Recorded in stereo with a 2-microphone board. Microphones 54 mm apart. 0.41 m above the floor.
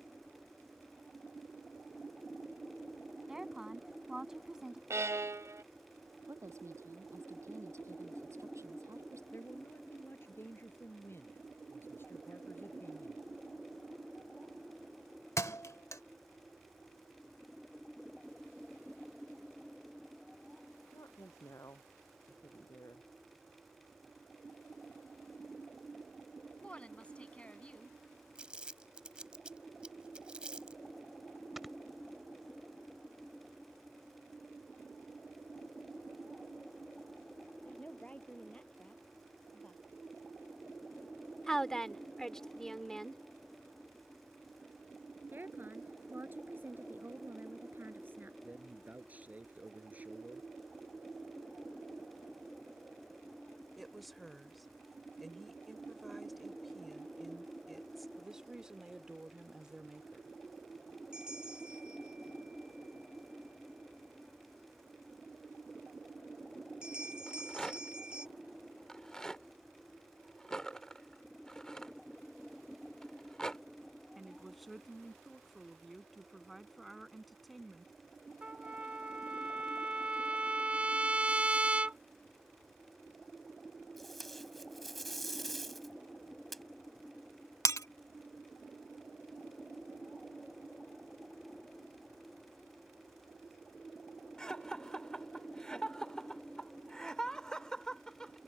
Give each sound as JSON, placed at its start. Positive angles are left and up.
{"t": 3.3, "sound": "a woman speaking", "side_deg": -10}
{"t": 4.9, "sound": "a violin", "side_deg": -60}
{"t": 6.3, "sound": "a woman speaking", "side_deg": -60}
{"t": 9.3, "sound": "a man speaking", "side_deg": 45}
{"t": 15.4, "sound": "a thud", "side_deg": 65}
{"t": 20.9, "sound": "a woman speaking", "side_deg": 80}
{"t": 26.6, "sound": "a woman speaking", "side_deg": 20}
{"t": 28.4, "sound": "crumpling", "side_deg": -15}
{"t": 31.6, "sound": "snoring", "side_deg": 0}
{"t": 37.6, "sound": "a woman speaking", "side_deg": 25}
{"t": 41.5, "sound": "a woman speaking", "side_deg": 10}
{"t": 45.3, "sound": "a woman speaking", "side_deg": -40}
{"t": 48.4, "sound": "a man speaking", "side_deg": -30}
{"t": 53.8, "sound": "a woman speaking", "side_deg": 0}
{"t": 58.2, "sound": "a woman speaking", "side_deg": -15}
{"t": 61.1, "sound": "a bell", "side_deg": -15}
{"t": 67.3, "sound": "a rattle", "side_deg": 10}
{"t": 74.2, "sound": "a woman speaking", "side_deg": 0}
{"t": 78.4, "sound": "a trumpet", "side_deg": -25}
{"t": 84.0, "sound": "tape being pulled", "side_deg": 5}
{"t": 87.7, "sound": "breaking glass", "side_deg": 80}
{"t": 94.4, "sound": "laughter", "side_deg": 15}